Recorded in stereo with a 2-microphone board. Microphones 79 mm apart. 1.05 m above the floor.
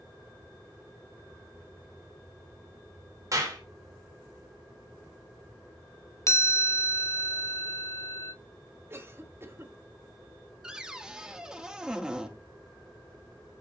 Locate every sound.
3.3 s a clap: 45° right (ahead or behind), 3.5 m
6.3 s a chime: 40° left (ahead or behind), 0.5 m
8.9 s a cough: 30° right (ahead or behind), 1.5 m
10.6 s a cupboard door: 10° right (ahead or behind), 0.8 m